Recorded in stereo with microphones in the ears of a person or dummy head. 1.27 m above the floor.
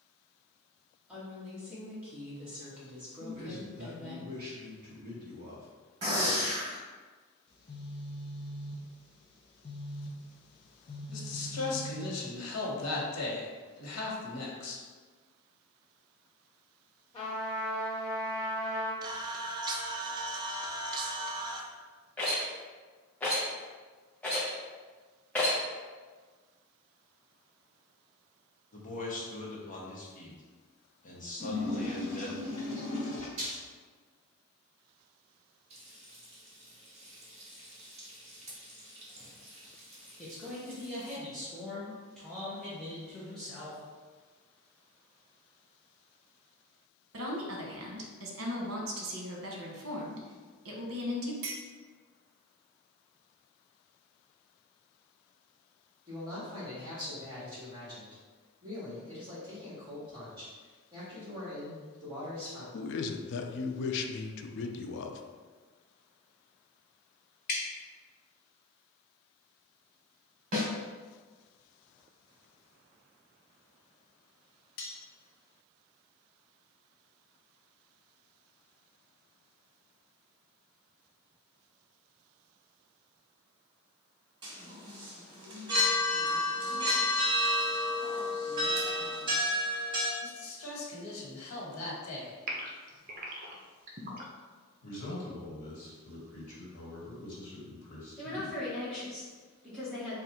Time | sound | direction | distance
1.1 | a woman speaking | 10° right (ahead or behind) | 1.7 m
3.2 | a man speaking | 55° right (ahead or behind) | 1.6 m
6.0 | a gunshot | 30° right (ahead or behind) | 1.9 m
7.5 | a phone buzzing | 25° left (ahead or behind) | 0.7 m
11.1 | a man speaking | 85° left | 1.2 m
17.1 | a trumpet | 25° left (ahead or behind) | 1.4 m
19.0 | singing | 25° right (ahead or behind) | 0.5 m
22.2 | a rattle | 10° left (ahead or behind) | 0.8 m
28.7 | a man speaking | 40° left (ahead or behind) | 1.0 m
31.4 | a splash | 15° left (ahead or behind) | 0.9 m
33.4 | a splash | 40° right (ahead or behind) | 1.1 m
35.7 | frying | 30° right (ahead or behind) | 0.8 m
40.2 | a man speaking | 5° left (ahead or behind) | 0.8 m
47.1 | a woman speaking | 70° right (ahead or behind) | 0.9 m
51.4 | a clink | 60° right (ahead or behind) | 0.9 m
56.1 | a man speaking | 25° right (ahead or behind) | 1.8 m
62.7 | a man speaking | 65° left (ahead or behind) | 0.5 m
67.5 | dripping | 45° left (ahead or behind) | 1.1 m
70.5 | a snare drum | 45° right (ahead or behind) | 1.6 m
74.8 | cutlery clinking | 50° left (ahead or behind) | 0.6 m
84.4 | a chime | 25° right (ahead or behind) | 0.8 m
90.2 | a man speaking | 85° left | 1.4 m
92.5 | a gasp | 40° right (ahead or behind) | 0.6 m
94.8 | a man speaking | 60° left (ahead or behind) | 1.3 m
98.2 | a woman speaking | 5° left (ahead or behind) | 1.5 m